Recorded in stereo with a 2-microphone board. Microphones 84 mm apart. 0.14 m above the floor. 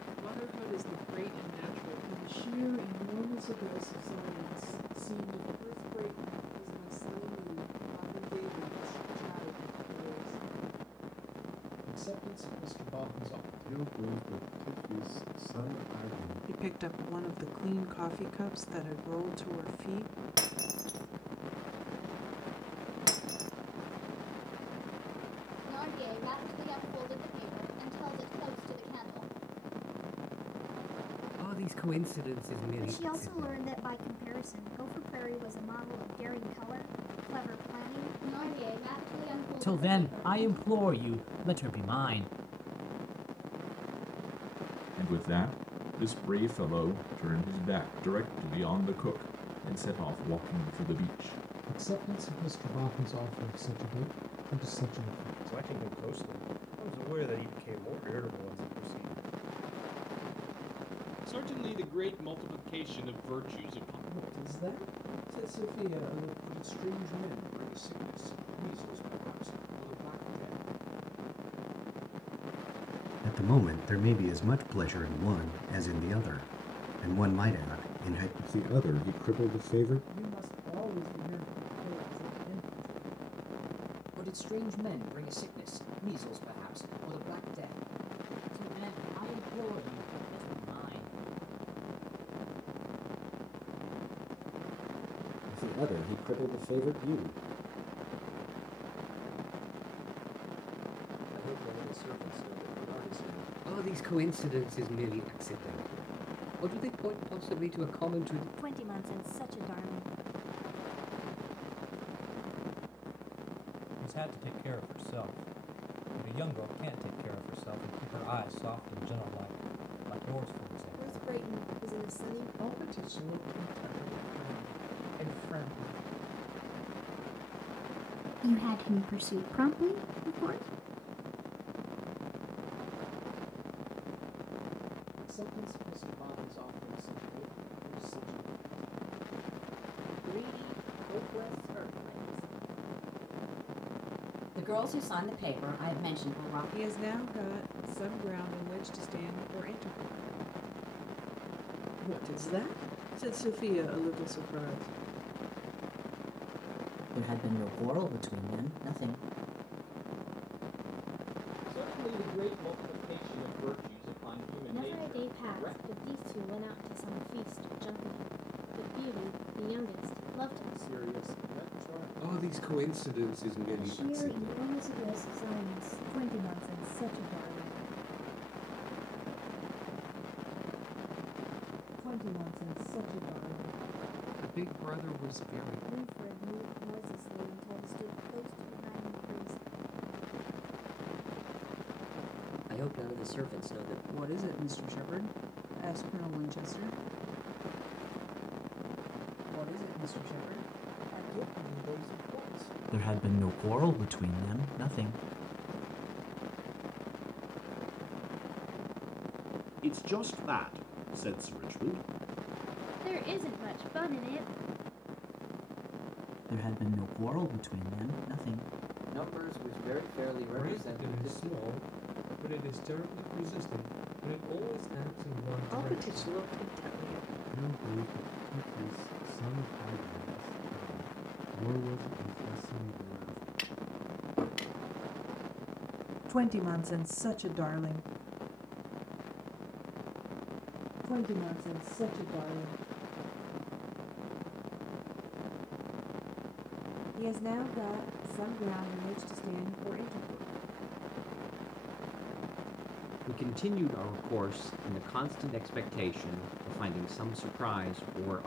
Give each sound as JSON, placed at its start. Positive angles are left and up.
{"t": 0.2, "sound": "a woman speaking", "side_deg": 5, "distance_m": 2.0}
{"t": 2.1, "sound": "a woman speaking", "side_deg": -30, "distance_m": 5.0}
{"t": 5.6, "sound": "a woman speaking", "side_deg": -40, "distance_m": 8.0}
{"t": 11.9, "sound": "a man speaking", "side_deg": -5, "distance_m": 3.5}
{"t": 13.5, "sound": "a man speaking", "side_deg": -30, "distance_m": 6.0}
{"t": 16.5, "sound": "a woman speaking", "side_deg": -5, "distance_m": 1.1}
{"t": 20.4, "sound": "breaking glass", "side_deg": -55, "distance_m": 1.2}
{"t": 25.6, "sound": "a woman speaking", "side_deg": -50, "distance_m": 6.0}
{"t": 31.4, "sound": "a man speaking", "side_deg": 25, "distance_m": 1.2}
{"t": 32.8, "sound": "a woman speaking", "side_deg": 20, "distance_m": 1.7}
{"t": 38.2, "sound": "a woman speaking", "side_deg": -65, "distance_m": 4.5}
{"t": 39.6, "sound": "a man speaking", "side_deg": 30, "distance_m": 1.2}
{"t": 45.0, "sound": "a man speaking", "side_deg": 35, "distance_m": 2.0}
{"t": 51.7, "sound": "a man speaking", "side_deg": 35, "distance_m": 1.7}
{"t": 55.5, "sound": "a man speaking", "side_deg": 30, "distance_m": 2.0}
{"t": 61.3, "sound": "a man speaking", "side_deg": 0, "distance_m": 3.0}
{"t": 64.1, "sound": "a woman speaking", "side_deg": -55, "distance_m": 4.5}
{"t": 66.4, "sound": "a man speaking", "side_deg": -55, "distance_m": 5.5}
{"t": 73.2, "sound": "a man speaking", "side_deg": 30, "distance_m": 1.8}
{"t": 78.4, "sound": "a man speaking", "side_deg": 45, "distance_m": 1.8}
{"t": 80.1, "sound": "a woman speaking", "side_deg": -60, "distance_m": 7.0}
{"t": 84.2, "sound": "a man speaking", "side_deg": -50, "distance_m": 5.5}
{"t": 88.5, "sound": "a man speaking", "side_deg": -35, "distance_m": 8.0}
{"t": 95.5, "sound": "a man speaking", "side_deg": -60, "distance_m": 3.5}
{"t": 101.3, "sound": "a man speaking", "side_deg": -60, "distance_m": 8.0}
{"t": 103.7, "sound": "a man speaking", "side_deg": 10, "distance_m": 2.0}
{"t": 108.6, "sound": "a woman speaking", "side_deg": 5, "distance_m": 1.5}
{"t": 114.0, "sound": "a man speaking", "side_deg": 30, "distance_m": 2.5}
{"t": 121.0, "sound": "a woman speaking", "side_deg": -40, "distance_m": 4.0}
{"t": 122.6, "sound": "a woman speaking", "side_deg": -40, "distance_m": 10.0}
{"t": 128.4, "sound": "a woman speaking", "side_deg": -25, "distance_m": 1.7}
{"t": 135.2, "sound": "a man speaking", "side_deg": -45, "distance_m": 6.0}
{"t": 140.2, "sound": "a woman speaking", "side_deg": -40, "distance_m": 10.0}
{"t": 144.6, "sound": "a woman speaking", "side_deg": -55, "distance_m": 5.0}
{"t": 146.7, "sound": "a woman speaking", "side_deg": 0, "distance_m": 2.5}
{"t": 152.0, "sound": "a woman speaking", "side_deg": 5, "distance_m": 1.7}
{"t": 157.2, "sound": "a man speaking", "side_deg": -50, "distance_m": 2.0}
{"t": 161.7, "sound": "a man speaking", "side_deg": -40, "distance_m": 5.0}
{"t": 164.7, "sound": "a woman speaking", "side_deg": -40, "distance_m": 5.0}
{"t": 170.7, "sound": "a man speaking", "side_deg": -55, "distance_m": 9.0}
{"t": 172.2, "sound": "a man speaking", "side_deg": -40, "distance_m": 4.0}
{"t": 173.7, "sound": "a woman speaking", "side_deg": -60, "distance_m": 7.5}
{"t": 176.1, "sound": "a woman speaking", "side_deg": -25, "distance_m": 2.0}
{"t": 182.0, "sound": "a woman speaking", "side_deg": -40, "distance_m": 4.0}
{"t": 184.4, "sound": "a woman speaking", "side_deg": 15, "distance_m": 1.3}
{"t": 185.9, "sound": "a woman speaking", "side_deg": -40, "distance_m": 7.5}
{"t": 192.7, "sound": "a man speaking", "side_deg": 5, "distance_m": 2.0}
{"t": 194.1, "sound": "a woman speaking", "side_deg": -40, "distance_m": 1.4}
{"t": 199.5, "sound": "a woman speaking", "side_deg": -45, "distance_m": 10.0}
{"t": 201.3, "sound": "a woman speaking", "side_deg": -50, "distance_m": 4.5}
{"t": 202.9, "sound": "a man speaking", "side_deg": 20, "distance_m": 1.0}
{"t": 209.8, "sound": "a man speaking", "side_deg": -25, "distance_m": 1.1}
{"t": 213.0, "sound": "a woman speaking", "side_deg": -15, "distance_m": 1.1}
{"t": 216.5, "sound": "a man speaking", "side_deg": 20, "distance_m": 1.2}
{"t": 219.1, "sound": "a man speaking", "side_deg": -40, "distance_m": 6.0}
{"t": 220.5, "sound": "a man speaking", "side_deg": 25, "distance_m": 2.5}
{"t": 225.7, "sound": "a woman speaking", "side_deg": -10, "distance_m": 1.3}
{"t": 227.3, "sound": "a man speaking", "side_deg": 25, "distance_m": 2.0}
{"t": 233.6, "sound": "tapping", "side_deg": 10, "distance_m": 2.5}
{"t": 236.3, "sound": "a woman speaking", "side_deg": -30, "distance_m": 1.9}
{"t": 241.0, "sound": "a woman speaking", "side_deg": -45, "distance_m": 3.0}
{"t": 247.2, "sound": "a woman speaking", "side_deg": -35, "distance_m": 6.5}
{"t": 253.3, "sound": "a man speaking", "side_deg": 10, "distance_m": 1.2}